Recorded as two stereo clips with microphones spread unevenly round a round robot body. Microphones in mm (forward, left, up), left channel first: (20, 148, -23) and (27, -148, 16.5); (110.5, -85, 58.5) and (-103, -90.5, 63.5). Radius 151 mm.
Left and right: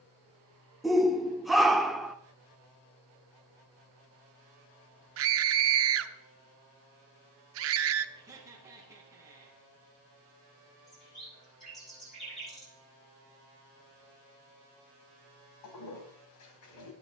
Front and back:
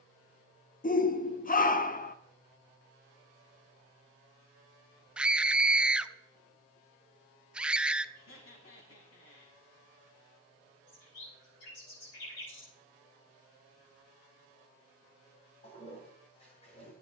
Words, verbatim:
Ooh, ha!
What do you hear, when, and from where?
0.8 s a shout: 10° left, 1.0 m
5.2 s a scream: 95° right, 0.8 m
8.2 s laughter: 10° right, 5 m
10.9 s a bird: 5° left, 8.5 m
15.6 s a toilet flushing: 70° left, 2.5 m